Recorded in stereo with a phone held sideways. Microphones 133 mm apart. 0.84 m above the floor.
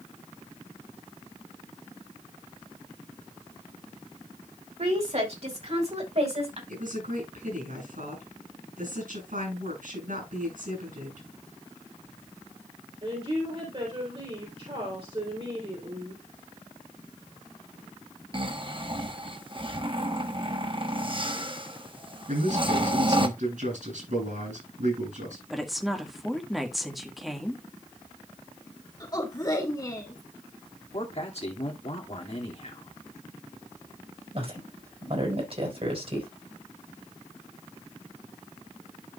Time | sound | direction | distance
4.8 | a woman speaking | 55° right (ahead or behind) | 4.5 m
6.7 | a woman speaking | 85° right | 7.5 m
13.0 | a woman speaking | 40° right (ahead or behind) | 3.5 m
18.3 | snoring | 40° right (ahead or behind) | 1.0 m
22.3 | a man speaking | 70° right (ahead or behind) | 8.5 m
25.5 | a woman speaking | centre (ahead or behind) | 1.7 m
29.0 | a woman speaking | 25° left (ahead or behind) | 2.5 m
30.9 | a man speaking | 50° left (ahead or behind) | 2.5 m
34.3 | a woman speaking | 45° right (ahead or behind) | 4.5 m